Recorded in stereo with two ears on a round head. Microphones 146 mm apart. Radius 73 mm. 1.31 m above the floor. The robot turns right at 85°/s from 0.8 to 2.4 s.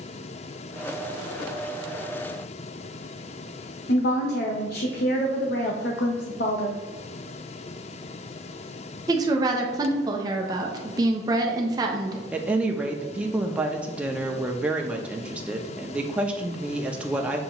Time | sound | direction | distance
3.9 | a woman speaking | 65° left (ahead or behind) | 0.6 m
9.1 | a woman speaking | 25° right (ahead or behind) | 0.6 m
12.3 | a woman speaking | 5° right (ahead or behind) | 0.5 m